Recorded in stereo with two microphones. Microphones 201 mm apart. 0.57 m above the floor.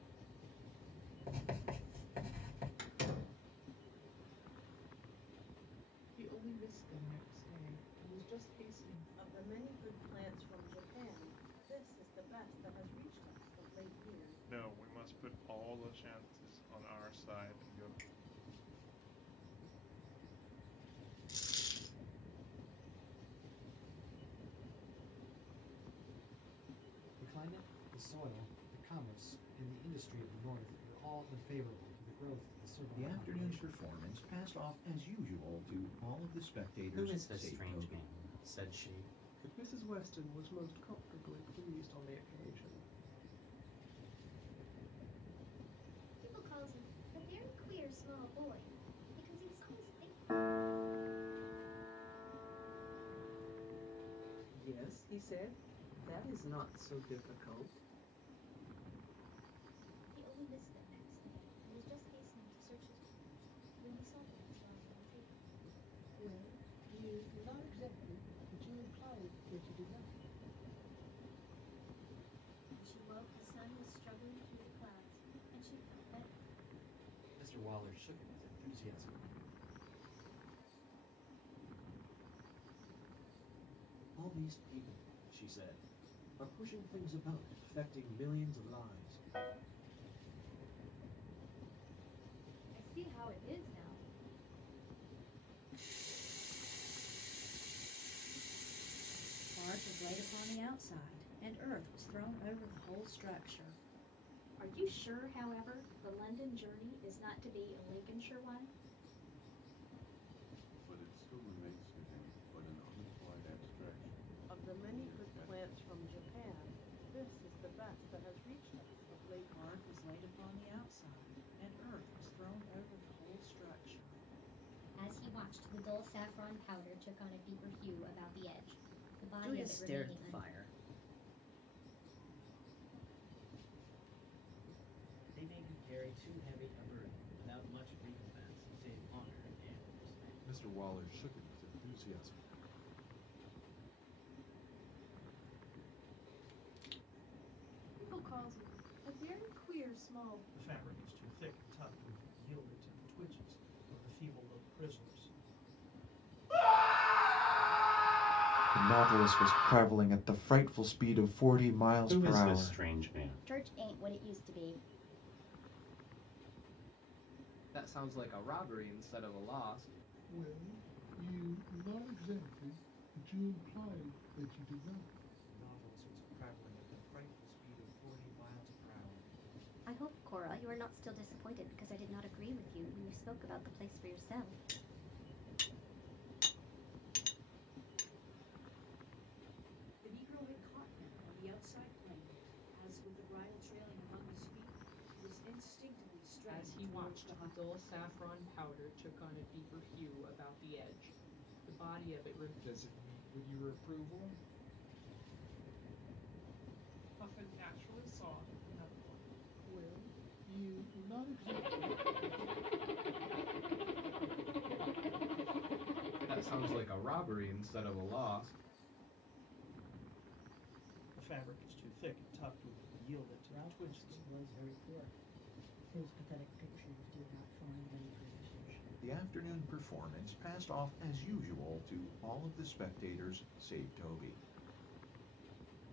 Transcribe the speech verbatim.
He only missed them next day and was just hastening. Of the many good plants from Japan, this is the best that has reached us of late years. No, we must put all the chances on our side and go. The climate, the soil, the commerce, and the industry of the north were all unfavorable to the growth of the circle. The afternoon's performance passed off as usual to all of the spectators. "Who is this strange Toby. man?" said she. Missus Weston was most comfortably pleased on the occasion. People calls him a very queer small boy, because he's always thinking. "Yes," he said, "that is not so difficult." He only missed them next day, and was just hastening to search his papers, when he saw the notes lying on the table. "Well, you not exactly, but you implied that you did not." When she woke, the sun was struggling through the clouds, and she felt better. Mister Waller shook in his enthusiasm. "All these people," she said, "are pushing things about, affecting millions of lives." "I see how it is now." Bars was laid upon the outside, and earth was thrown over the whole structure. "Are you sure, however, the London journey is not to be a Lincolnshire one?" "But it still remains to him but an unapplied abstraction. Of the many good plants from Japan, this is the best that has reached us of late." Bark was laid upon the outside, and earth was thrown over the whole structure. As he watched, the dull saffron powder took on a deeper hue about the edge. The body Julia of it stared at the un- fire. They made him carry too heavy a burden without much recompense save honor and respect. Mister Waller shook it with enthusiasm. "People calls him a very queer small..." "The fabric is too thick and tough to have yielded to the twitches of the feeble little prisoners." The Nautilus was traveling at the frightful speed of forty miles Who per hour. Who is this strange man? "Church ain't what it used to be." "That sounds like a robbery instead of a lost." "Well, you not exactly, but you implied that you did not." The Nautilus was traveling at the frightful speed of forty miles per hour. "I hope, Cora, you are not still disappointed because I did not agree with you when you spoke about the place for yourself." The Negro had caught him on the outside plane, as with the bridle trailing among his feet, he was instinctively stretching. As he watched, the, the dull saffron powder took on a deeper hue about the edge. The body of it... Re- Does it meet with your approval?" Puffin naturally sought another one. "Well, you not exactly..." "That sounds like a robbery instead of a lost." "The fabric is too thick and tough to have yielded to Ralph the twitches." Heskey was very poor. His pathetic pictures did not find many purchasers. The afternoon performance passed off as usual to all of the spectators save Toby.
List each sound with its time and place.
1.3 s writing: 45° right (ahead or behind), 1.5 m
2.8 s a door slam: 70° right (ahead or behind), 1.2 m
6.2 s a woman speaking: 50° left (ahead or behind), 1.8 m
9.2 s a woman speaking: 55° right (ahead or behind), 1.9 m
14.5 s a man speaking: 5° right (ahead or behind), 0.7 m
18.0 s a finger snap: 45° right (ahead or behind), 1.6 m
21.3 s a dropped coin: 20° left (ahead or behind), 0.5 m
27.2 s a man speaking: 40° right (ahead or behind), 1.3 m
33.0 s a man speaking: 40° right (ahead or behind), 1.6 m
37.0 s a man speaking: 15° right (ahead or behind), 1.0 m
39.6 s a woman speaking: 10° left (ahead or behind), 1.1 m
46.2 s a woman speaking: 50° right (ahead or behind), 2 m
50.3 s a piano: 15° right (ahead or behind), 0.8 m
54.5 s a woman speaking: 15° left (ahead or behind), 1.0 m
60.1 s a woman speaking: 70° right (ahead or behind), 2.0 m
66.2 s a man speaking: 30° right (ahead or behind), 1.2 m
72.7 s a woman speaking: 25° left (ahead or behind), 1.3 m
77.4 s a man speaking: 40° right (ahead or behind), 1.8 m
84.2 s a man speaking: 20° left (ahead or behind), 1.1 m
89.3 s a piano: 5° left (ahead or behind), 1.0 m
92.7 s a woman speaking: centre (ahead or behind), 0.8 m
95.7 s a running tap: 50° right (ahead or behind), 0.8 m
99.6 s a woman speaking: 45° left (ahead or behind), 0.8 m
104.6 s a woman speaking: 60° right (ahead or behind), 1.7 m
110.8 s a man speaking: 35° left (ahead or behind), 1.0 m
114.5 s a woman speaking: 10° left (ahead or behind), 0.7 m
119.5 s a woman speaking: 35° left (ahead or behind), 1.1 m
125.0 s a woman speaking: 30° left (ahead or behind), 0.8 m
129.4 s a man speaking: 5° right (ahead or behind), 0.7 m
135.3 s a man speaking: 55° right (ahead or behind), 2 m
140.4 s a man speaking: 20° left (ahead or behind), 0.6 m
146.5 s a pop: 55° left (ahead or behind), 0.9 m
148.0 s a woman speaking: 15° right (ahead or behind), 1.3 m
150.6 s a man speaking: 35° right (ahead or behind), 2.5 m
156.5 s a scream: centre (ahead or behind), 0.6 m
158.8 s a man speaking: 20° left (ahead or behind), 0.7 m
162.1 s a man speaking: 40° right (ahead or behind), 2.0 m
163.5 s a woman speaking: 5° left (ahead or behind), 0.6 m
167.7 s a man speaking: 15° left (ahead or behind), 0.9 m
170.3 s a man speaking: 60° right (ahead or behind), 2 m
175.5 s a man speaking: 60° left (ahead or behind), 1.4 m
179.9 s a woman speaking: 5° right (ahead or behind), 0.7 m
184.7 s cutlery clinking: 45° left (ahead or behind), 0.8 m
190.0 s a woman speaking: 50° right (ahead or behind), 1.8 m
196.5 s a woman speaking: 20° left (ahead or behind), 1.2 m
202.6 s a man speaking: 30° left (ahead or behind), 0.8 m
207.2 s a woman speaking: 35° left (ahead or behind), 1.5 m
209.7 s a man speaking: 25° right (ahead or behind), 0.7 m
211.5 s a zipper: 35° left (ahead or behind), 0.7 m
216.3 s a man speaking: 5° right (ahead or behind), 1.0 m
221.2 s a man speaking: 35° left (ahead or behind), 0.9 m
223.5 s a man speaking: 60° right (ahead or behind), 2.0 m
229.0 s a man speaking: 15° left (ahead or behind), 0.8 m